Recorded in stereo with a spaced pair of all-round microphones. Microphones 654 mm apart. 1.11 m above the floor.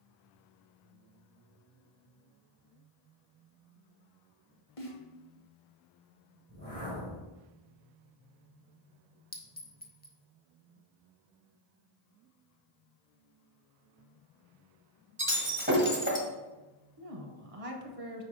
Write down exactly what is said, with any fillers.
No, I prefer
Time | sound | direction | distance
4.8 | a snare drum | 55° left (ahead or behind) | 1.2 m
6.5 | a whoosh | 20° right (ahead or behind) | 3.5 m
9.3 | a clink | 15° left (ahead or behind) | 0.6 m
15.2 | breaking glass | 15° right (ahead or behind) | 1.5 m
17.0 | a woman speaking | 55° right (ahead or behind) | 1.1 m